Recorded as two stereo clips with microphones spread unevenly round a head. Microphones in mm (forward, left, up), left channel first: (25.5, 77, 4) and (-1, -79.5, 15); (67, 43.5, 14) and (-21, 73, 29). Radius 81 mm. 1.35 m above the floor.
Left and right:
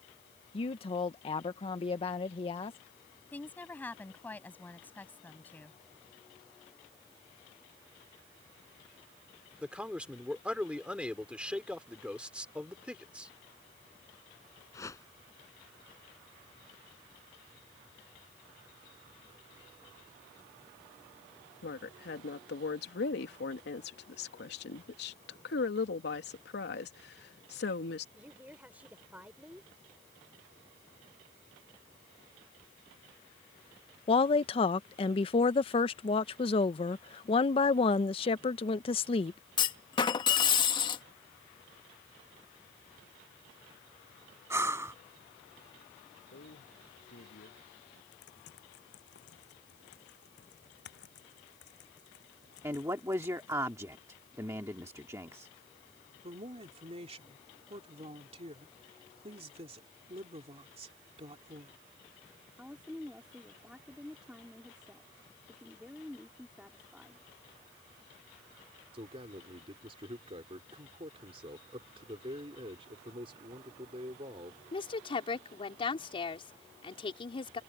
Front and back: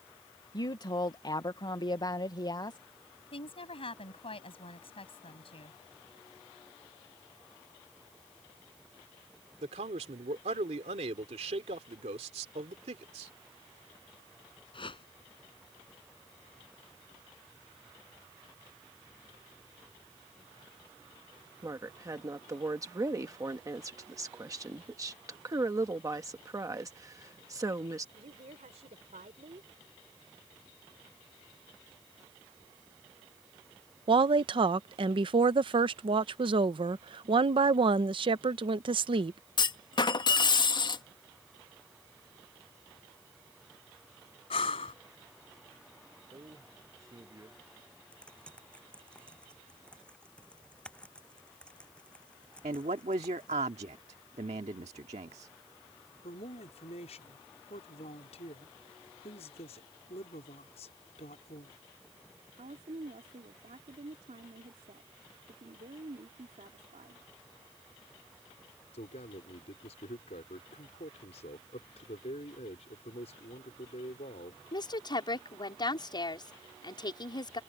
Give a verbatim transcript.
You told Abercrombie about it, he asked. Things never happen quite as one expects them to. The congressmen were utterly unable to shake off the ghosts of the pickets. Margaret had not the words ready for an answer to this question, which took her a little by surprise. So, Miss... Did you hear how she defied me? While they talked, and before the first watch was over, one by one the shepherds went to sleep. And what was your object? Demanded Mister Jenks. For more information or to volunteer, please visit LibriVox dot org. Allison and Wesley were faster than the time they had set, looking very meek and satisfied. So gallantly did Mister Hoopgarter comport himself up to the very edge of the most wonderful day of all. Mister Tebrick went downstairs, and taking his gun...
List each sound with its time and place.
0.5 s a woman speaking: 25° left
3.3 s a woman speaking: straight ahead
9.6 s a man speaking: 175° left
14.7 s a whoosh: 10° left
21.6 s a woman speaking: 110° left
28.1 s a woman speaking: straight behind
34.1 s a woman speaking: 140° left
39.6 s a clunk: 20° left
44.5 s breathing: 35° right
46.3 s a man speaking: 110° left
48.1 s typing on a keyboard: 60° left
52.6 s a man speaking: 175° right
56.2 s a man speaking: 45° right
62.6 s a woman speaking: 175° left
68.9 s a man speaking: 40° right
74.7 s a woman speaking: 20° left